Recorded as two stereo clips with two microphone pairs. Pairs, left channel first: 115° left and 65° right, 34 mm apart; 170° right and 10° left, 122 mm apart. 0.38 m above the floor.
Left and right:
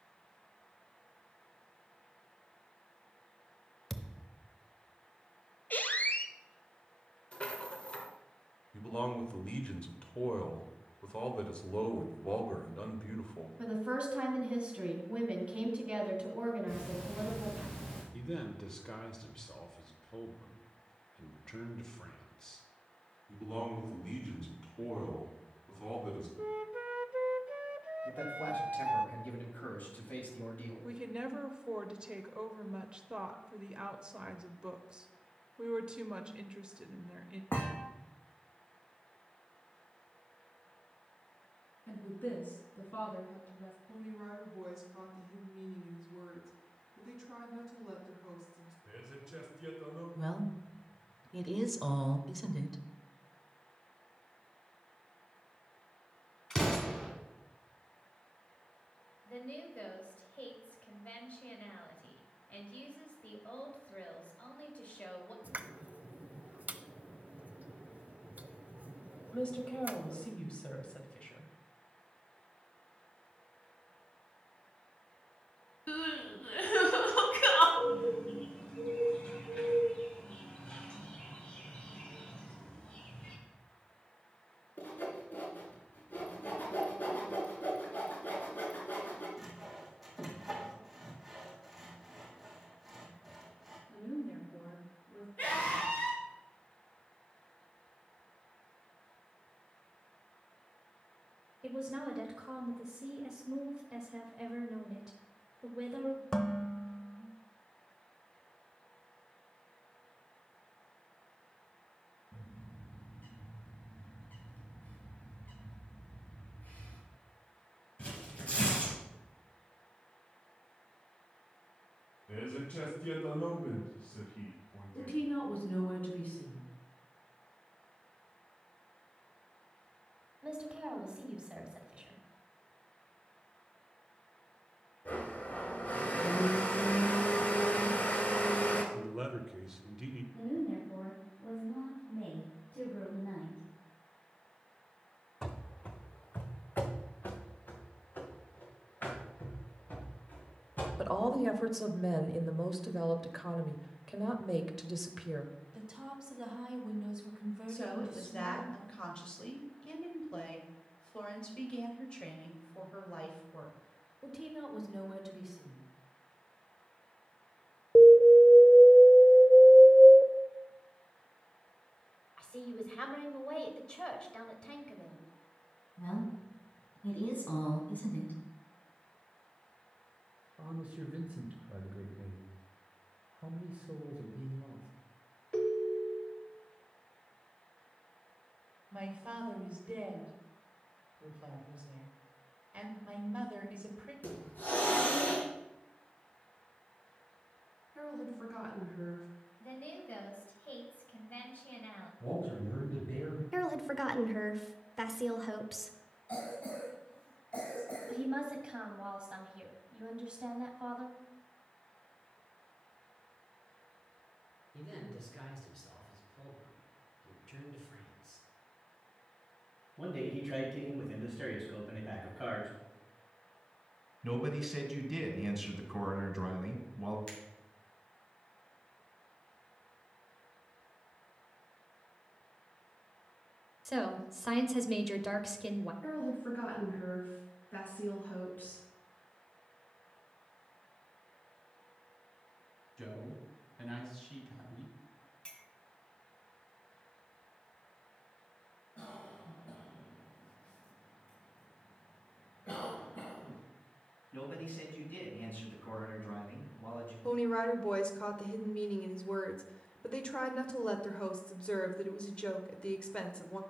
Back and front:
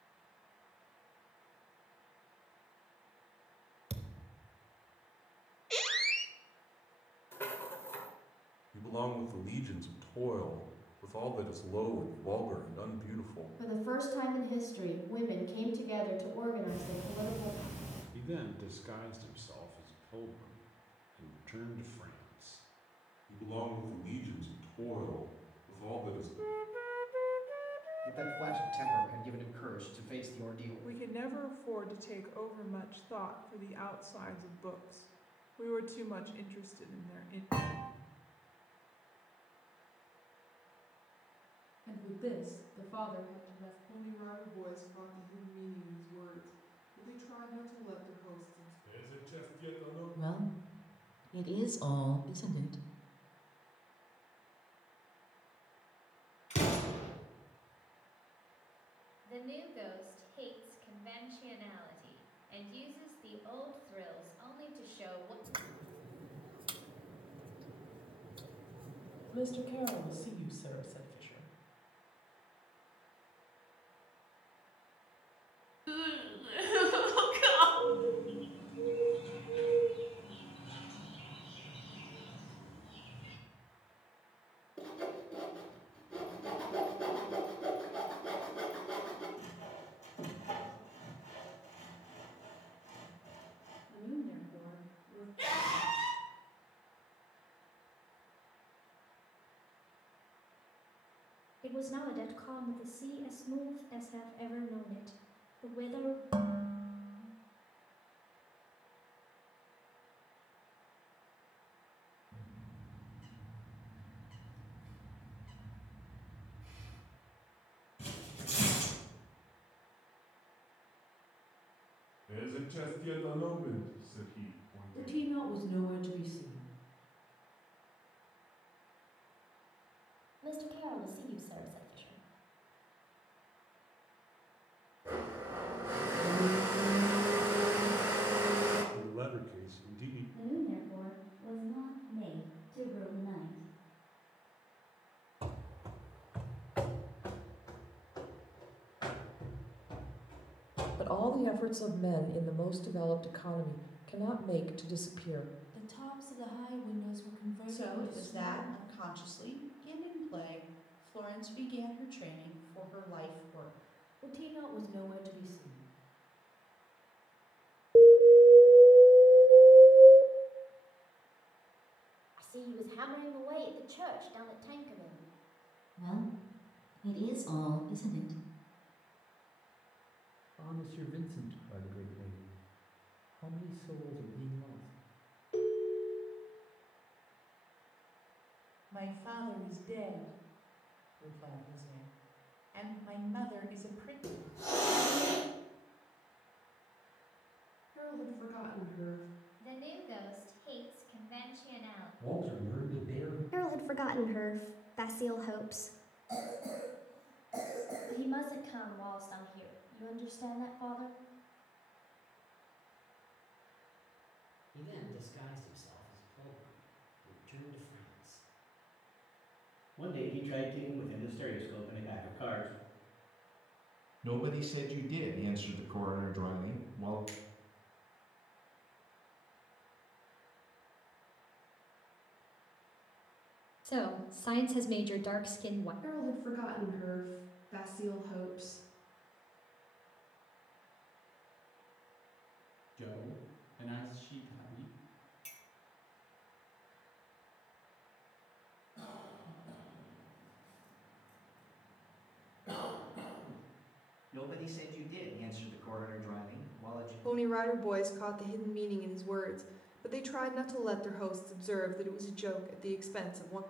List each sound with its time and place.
3.9 s a thud: 25° left, 0.8 m
5.7 s a squeak: 100° left, 0.6 m
7.3 s a rattle: 135° left, 0.9 m
8.7 s a man speaking: 145° left, 1.2 m
13.6 s a woman speaking: 115° right, 2.5 m
16.7 s ticking: 175° left, 3 m
18.1 s a man speaking: 65° left, 0.9 m
23.3 s a man speaking: straight behind, 4 m
26.4 s a flute: 50° right, 0.5 m
28.1 s a man speaking: 110° left, 2.5 m
30.8 s a woman speaking: 110° right, 1.1 m
37.5 s a thud: 110° left, 2.5 m
41.9 s a woman speaking: 120° left, 3.5 m
43.9 s a woman speaking: 160° right, 3 m
48.9 s a man speaking: 145° right, 4 m
50.1 s a woman speaking: 150° right, 1.0 m
56.5 s an explosion: 175° right, 3 m
59.2 s a woman speaking: 85° left, 2 m
65.4 s a pop: 35° right, 0.6 m
69.3 s a woman speaking: 160° left, 1.8 m
75.9 s crying: 85° left, 1.6 m
77.8 s a bird: 165° left, 2 m
84.8 s sawing: 110° left, 2.5 m
89.4 s sawing: 155° right, 3 m
93.9 s a woman speaking: 160° left, 5 m
95.4 s a scream: 150° left, 5.5 m
101.6 s a woman speaking: 125° right, 1.2 m
106.3 s dishes clattering: 45° left, 0.8 m
112.3 s a bird: 95° left, 3.5 m
118.0 s tearing paper: 160° left, 5.5 m
122.3 s a man speaking: 115° left, 2 m
125.0 s a woman speaking: 150° left, 3.5 m
130.4 s a woman speaking: 20° right, 2 m
135.1 s a blender: 80° left, 1.8 m
138.9 s a man speaking: 5° right, 0.9 m
140.3 s a woman speaking: 140° left, 2.5 m
145.4 s running footsteps: 40° left, 1.1 m; by 150.9 s 145° left, 5.5 m
151.0 s a woman speaking: 145° right, 1.1 m
155.7 s a woman speaking: 130° right, 2.5 m
157.7 s a woman speaking: 165° left, 2 m
164.2 s a woman speaking: 5° left, 1.5 m
167.9 s an alarm: 20° left, 0.8 m
172.4 s a woman speaking: 65° left, 1.9 m
176.0 s a woman speaking: 140° left, 3 m
180.6 s a man speaking: 100° right, 1.2 m
185.5 s a ringtone: 175° left, 0.7 m
188.9 s a man speaking: 50° right, 2.0 m
194.2 s a hiss: 125° left, 3.5 m
197.9 s a woman speaking: 165° right, 3.5 m
199.6 s a woman speaking: 125° left, 2.5 m
202.2 s a man speaking: 105° left, 4.5 m
203.5 s a woman speaking: 140° right, 0.8 m
206.3 s a cough: 85° left, 2.5 m
208.1 s a woman speaking: 120° right, 3 m
214.7 s a man speaking: 175° right, 4 m
220.0 s a man speaking: 155° right, 2.5 m
224.2 s a man speaking: 10° left, 1.8 m
227.3 s a finger snap: 175° left, 3 m
233.8 s a woman speaking: 150° right, 1.0 m
236.0 s a woman speaking: 135° left, 5.5 m
243.0 s a man speaking: 170° right, 3.5 m
245.4 s a clink: straight behind, 1.2 m
249.0 s a cough: 125° left, 2.5 m
254.3 s a man speaking: 125° left, 4 m
257.2 s a woman speaking: 115° left, 1.0 m